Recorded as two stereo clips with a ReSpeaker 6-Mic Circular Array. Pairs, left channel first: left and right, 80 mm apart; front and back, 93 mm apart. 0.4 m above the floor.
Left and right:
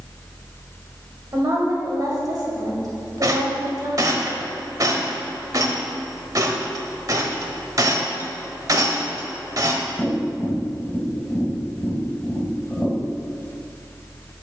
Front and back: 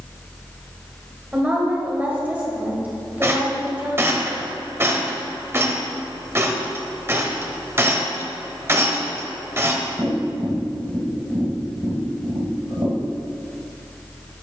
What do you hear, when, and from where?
1.3 s a woman speaking: 110° right, 1.9 m
3.2 s a rattle: 125° right, 0.9 m
10.0 s tapping: 175° left, 2 m